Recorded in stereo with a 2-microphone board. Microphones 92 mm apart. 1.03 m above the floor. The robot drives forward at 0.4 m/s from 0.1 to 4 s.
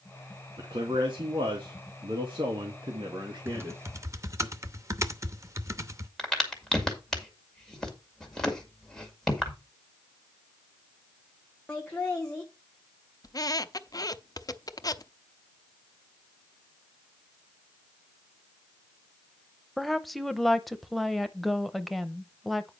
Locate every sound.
0.6 s a man speaking: 65° right (ahead or behind), 1.8 m; by 4.5 s 55° right (ahead or behind), 2.0 m
3.5 s typing on a keyboard: 25° right (ahead or behind), 0.9 m; by 6.1 s 35° right (ahead or behind), 0.7 m
6.2 s a crack: 5° left (ahead or behind), 2 m
11.7 s laughter: 15° left (ahead or behind), 1.1 m
13.2 s a squeak: 45° left (ahead or behind), 0.6 m
19.8 s a woman speaking: centre (ahead or behind), 0.8 m